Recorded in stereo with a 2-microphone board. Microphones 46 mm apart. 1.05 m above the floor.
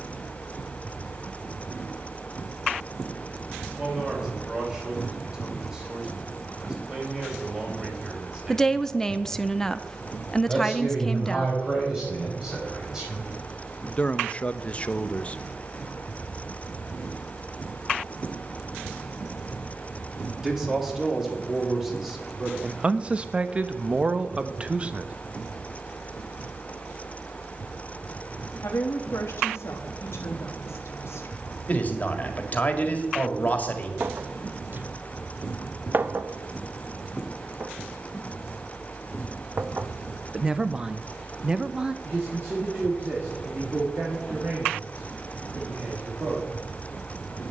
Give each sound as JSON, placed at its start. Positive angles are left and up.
{"t": 3.8, "sound": "a man speaking", "side_deg": -15, "distance_m": 4.5}
{"t": 8.5, "sound": "a woman speaking", "side_deg": 10, "distance_m": 0.6}
{"t": 10.5, "sound": "a man speaking", "side_deg": -15, "distance_m": 5.0}
{"t": 14.0, "sound": "a man speaking", "side_deg": 30, "distance_m": 0.6}
{"t": 20.4, "sound": "a man speaking", "side_deg": -10, "distance_m": 3.0}
{"t": 22.6, "sound": "a man speaking", "side_deg": -25, "distance_m": 0.8}
{"t": 28.6, "sound": "a woman speaking", "side_deg": 70, "distance_m": 1.4}
{"t": 31.7, "sound": "a man speaking", "side_deg": 35, "distance_m": 1.8}
{"t": 34.0, "sound": "a clink", "side_deg": -45, "distance_m": 0.6}
{"t": 40.3, "sound": "a woman speaking", "side_deg": -15, "distance_m": 0.6}
{"t": 42.0, "sound": "a man speaking", "side_deg": -40, "distance_m": 2.5}